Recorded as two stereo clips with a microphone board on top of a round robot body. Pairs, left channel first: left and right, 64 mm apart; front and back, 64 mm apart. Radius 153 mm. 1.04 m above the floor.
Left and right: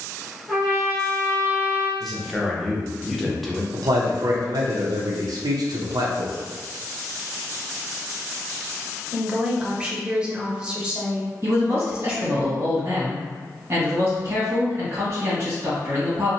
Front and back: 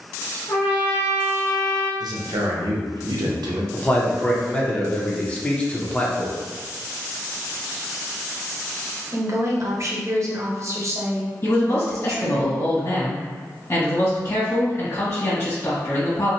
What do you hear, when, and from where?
0.5 s a trumpet: 25° right, 1.2 m
2.0 s a man speaking: straight behind, 0.5 m
3.7 s a man speaking: 75° right, 0.6 m
9.1 s a woman speaking: 160° right, 0.9 m
11.4 s a man speaking: 40° right, 1.6 m